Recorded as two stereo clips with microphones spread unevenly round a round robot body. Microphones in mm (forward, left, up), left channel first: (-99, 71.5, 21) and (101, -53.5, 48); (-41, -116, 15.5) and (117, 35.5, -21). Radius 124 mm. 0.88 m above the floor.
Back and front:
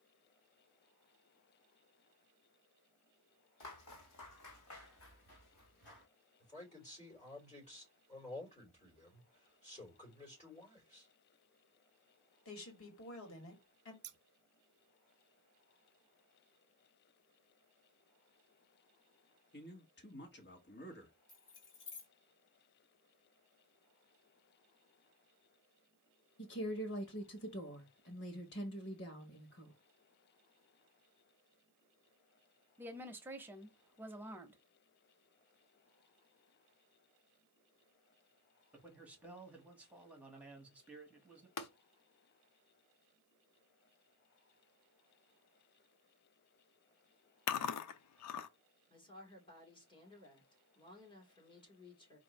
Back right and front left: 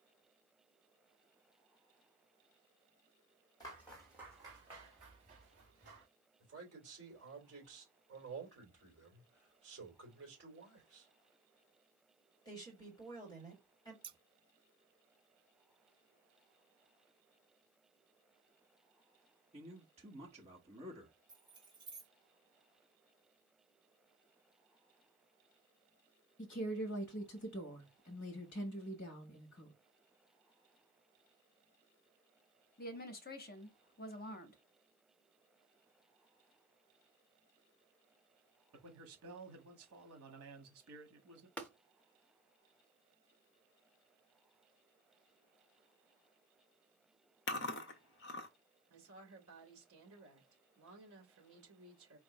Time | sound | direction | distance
3.6 | footsteps | 160° left | 1.5 m
6.4 | a man speaking | 90° left | 3.5 m
12.4 | a woman speaking | 145° left | 1.7 m
14.0 | scissors | straight ahead | 0.5 m
19.5 | a man speaking | 105° left | 1.6 m
21.3 | keys jangling | 115° left | 1.3 m
26.4 | a woman speaking | 175° left | 1.2 m
32.8 | a woman speaking | 120° right | 0.8 m
38.7 | a man speaking | 55° left | 1.5 m
41.6 | tapping | 150° left | 0.6 m
47.5 | chewing | 175° left | 0.5 m
48.9 | a woman speaking | 80° left | 2 m